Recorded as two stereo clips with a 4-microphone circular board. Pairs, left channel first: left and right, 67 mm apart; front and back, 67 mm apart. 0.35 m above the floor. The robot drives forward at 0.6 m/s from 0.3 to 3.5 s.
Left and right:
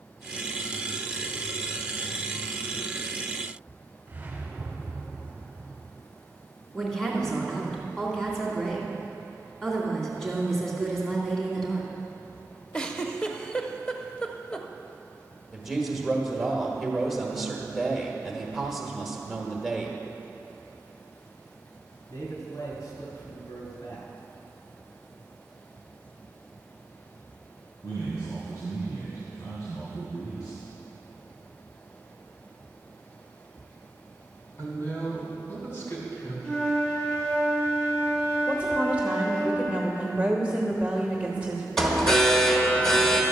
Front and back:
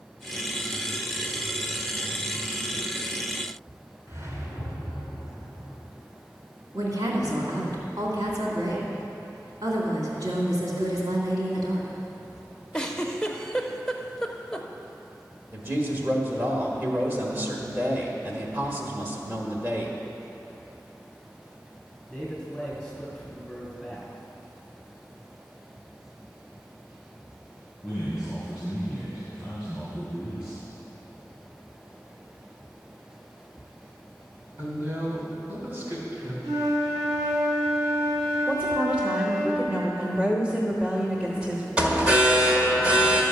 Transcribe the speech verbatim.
When candles are out, all cats are gray. Otherwise, Joan is as good as my lady in the dark. If Jesus rose at all, he rose on a certain day, and the apostles must have known the date. David's leg slipped from the bird's back. Women's office indicate fast bottle breeze. And now, let's get Once upon a time, a wicked nobleman rose in rebellion against his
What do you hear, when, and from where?
4.1 s a whoosh: 145° right, 1.9 m
6.7 s a woman speaking: 175° left, 2.5 m
12.7 s a giggle: 55° left, 0.6 m
15.5 s a woman speaking: 175° right, 1.3 m
22.1 s a man speaking: 85° left, 3 m
27.8 s a man speaking: 95° left, 3 m
34.6 s a woman speaking: 130° left, 3 m
36.4 s a flute: 150° left, 3.5 m
38.5 s a woman speaking: 130° right, 1.0 m
41.8 s an alarm: 155° left, 1.6 m